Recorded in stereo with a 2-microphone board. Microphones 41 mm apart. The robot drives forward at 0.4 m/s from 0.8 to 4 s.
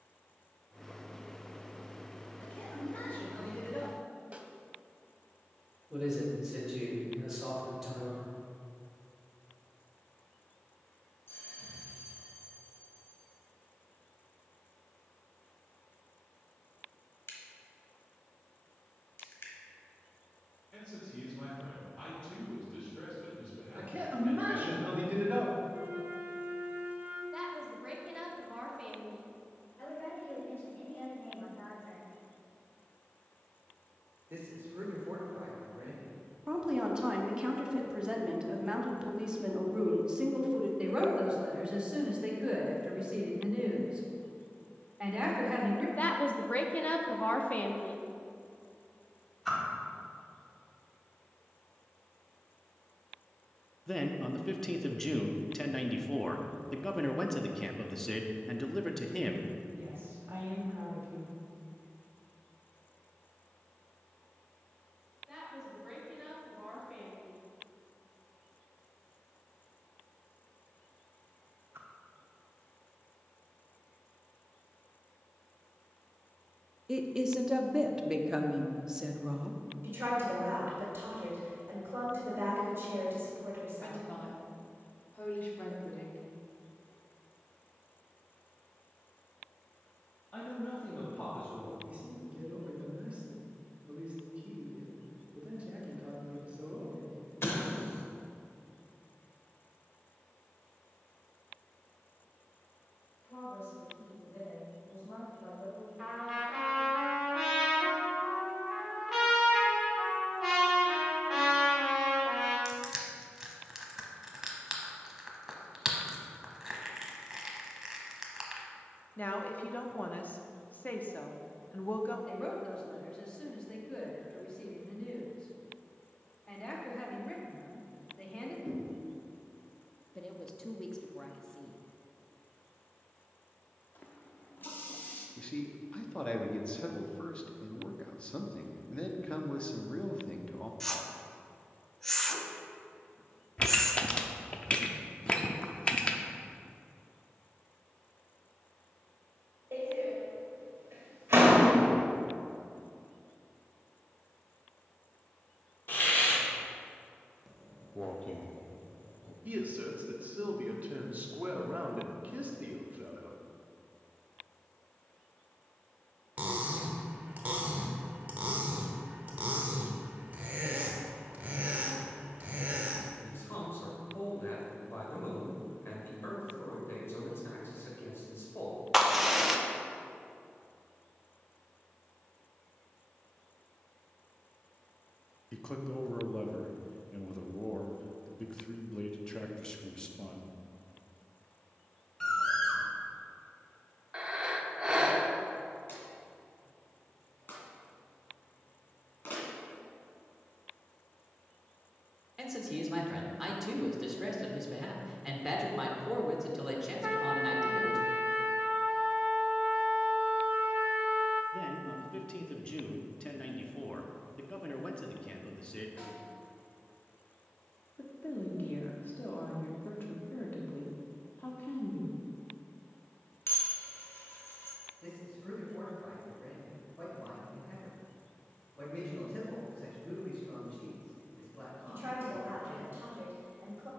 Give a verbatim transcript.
What is it? said Judy in a softened tone. I can't imagine how they did it up. That was the breaking up of our family. I would rather you had mentioned any other name on God's earth. This is really fortifying, right? Promptly on time, the counterfeit presentment of mounted policeman O'Roon single-footed... They wrote those letters as soon as they could after receiving the news. And after having written... That was the breaking up of our family. Then, on the fifteenth of June, ten ninety-four, the governor went to the camp of the Cid and delivered to him... Yes, I am proud of you. That was the breaking up of our family. It isn't a bit becoming, said Rob. She tried to go out, but tottered and clung to the back of a chair to support herself. twenty-five. Polish bread pudding. I know nothing of Papa's war. He seemed to get over them nicely. At least Kitty did. But then Jackie caught the episode already. Progress for Kitty the Villain was marked by little... Now, if you don't want us, say so, and we'll go... They wrote those letters as soon as they could after receiving the news. And after having written them, they handed... But it was two weeks before I could see you. You see, I thought I would get settled first and work out something, and then come with some real thing to all... Walk in. He asserts that Sylvia turned square around and kissed the old fellow. These humps are pulled at by the moon, and the Earth rotates on its axis against its pole. He clicked over a lever, and with a roar, the big three-bladed tractor screw spun. And since he is my friend, I too was distressed on his behalf, and badgered my poor wits until I chanced upon an idea which... Then, on the fifteenth of June, ten ninety-four, the governor went to the camp of the Cid... But Billy, dear, still argued Bertram irritably. How can you? This is further fortified with rain, quite wine and pepper. When Reginald Tibble, such brutally strong cheese, this black coffee... He tried to go out, but tottered and clung...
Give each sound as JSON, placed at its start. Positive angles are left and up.
{"t": 2.4, "sound": "a man speaking", "side_deg": 50, "distance_m": 1.8}
{"t": 4.3, "sound": "a snare drum", "side_deg": -30, "distance_m": 0.7}
{"t": 5.9, "sound": "a man speaking", "side_deg": 0, "distance_m": 2.0}
{"t": 11.3, "sound": "a bell", "side_deg": 70, "distance_m": 3.0}
{"t": 17.3, "sound": "a crack", "side_deg": 65, "distance_m": 1.2}
{"t": 20.7, "sound": "a man speaking", "side_deg": 25, "distance_m": 2.5}
{"t": 23.8, "sound": "a man speaking", "side_deg": -40, "distance_m": 1.5}
{"t": 25.7, "sound": "a flute", "side_deg": -50, "distance_m": 1.2}
{"t": 27.3, "sound": "a woman speaking", "side_deg": -20, "distance_m": 1.3}
{"t": 29.8, "sound": "a woman speaking", "side_deg": 50, "distance_m": 2.5}
{"t": 34.3, "sound": "a man speaking", "side_deg": -65, "distance_m": 2.0}
{"t": 36.5, "sound": "a woman speaking", "side_deg": -20, "distance_m": 0.9}
{"t": 40.8, "sound": "a woman speaking", "side_deg": -25, "distance_m": 1.4}
{"t": 46.0, "sound": "a woman speaking", "side_deg": 35, "distance_m": 0.7}
{"t": 49.5, "sound": "a whoosh", "side_deg": 5, "distance_m": 2.0}
{"t": 53.9, "sound": "a man speaking", "side_deg": 10, "distance_m": 0.7}
{"t": 59.7, "sound": "a woman speaking", "side_deg": -65, "distance_m": 2.0}
{"t": 65.3, "sound": "a woman speaking", "side_deg": -10, "distance_m": 2.5}
{"t": 71.7, "sound": "a whoosh", "side_deg": -70, "distance_m": 0.8}
{"t": 76.9, "sound": "a woman speaking", "side_deg": -15, "distance_m": 0.7}
{"t": 79.8, "sound": "a woman speaking", "side_deg": -65, "distance_m": 2.5}
{"t": 83.8, "sound": "a woman speaking", "side_deg": 45, "distance_m": 1.4}
{"t": 90.3, "sound": "a man speaking", "side_deg": 40, "distance_m": 1.2}
{"t": 91.8, "sound": "a man speaking", "side_deg": -35, "distance_m": 1.4}
{"t": 97.4, "sound": "an explosion", "side_deg": 70, "distance_m": 1.0}
{"t": 103.2, "sound": "a woman speaking", "side_deg": 65, "distance_m": 3.0}
{"t": 106.0, "sound": "a trumpet", "side_deg": 0, "distance_m": 2.0}
{"t": 112.7, "sound": "crushing", "side_deg": -10, "distance_m": 1.1}
{"t": 119.2, "sound": "a woman speaking", "side_deg": 40, "distance_m": 0.6}
{"t": 122.3, "sound": "a woman speaking", "side_deg": 20, "distance_m": 1.2}
{"t": 128.7, "sound": "a thud", "side_deg": 20, "distance_m": 2.5}
{"t": 130.2, "sound": "a woman speaking", "side_deg": 15, "distance_m": 0.6}
{"t": 133.9, "sound": "a running tap", "side_deg": 50, "distance_m": 0.8}
{"t": 135.4, "sound": "a man speaking", "side_deg": 25, "distance_m": 0.6}
{"t": 140.8, "sound": "a whoosh", "side_deg": 10, "distance_m": 0.5}
{"t": 143.6, "sound": "a pop", "side_deg": 25, "distance_m": 0.5}
{"t": 149.7, "sound": "a door slam", "side_deg": -75, "distance_m": 1.7}
{"t": 155.9, "sound": "a hiss", "side_deg": 50, "distance_m": 1.4}
{"t": 157.5, "sound": "footsteps", "side_deg": -5, "distance_m": 1.3}
{"t": 159.4, "sound": "a man speaking", "side_deg": -40, "distance_m": 1.0}
{"t": 166.4, "sound": "cutlery clinking", "side_deg": -40, "distance_m": 0.9}
{"t": 173.2, "sound": "a man speaking", "side_deg": 65, "distance_m": 2.0}
{"t": 178.9, "sound": "a crack", "side_deg": -5, "distance_m": 0.7}
{"t": 185.5, "sound": "a man speaking", "side_deg": 20, "distance_m": 0.7}
{"t": 192.2, "sound": "a bird", "side_deg": 15, "distance_m": 0.9}
{"t": 194.1, "sound": "breathing", "side_deg": -20, "distance_m": 0.6}
{"t": 195.9, "sound": "a drawer", "side_deg": 50, "distance_m": 2.0}
{"t": 202.4, "sound": "a man speaking", "side_deg": -10, "distance_m": 1.3}
{"t": 207.0, "sound": "a trumpet", "side_deg": -45, "distance_m": 0.8}
{"t": 211.5, "sound": "a man speaking", "side_deg": 25, "distance_m": 0.8}
{"t": 216.0, "sound": "a snare drum", "side_deg": 35, "distance_m": 3.0}
{"t": 218.0, "sound": "a woman speaking", "side_deg": 50, "distance_m": 1.2}
{"t": 223.5, "sound": "dishes clattering", "side_deg": 75, "distance_m": 1.6}
{"t": 225.0, "sound": "a man speaking", "side_deg": 35, "distance_m": 3.0}
{"t": 231.9, "sound": "a woman speaking", "side_deg": -55, "distance_m": 2.0}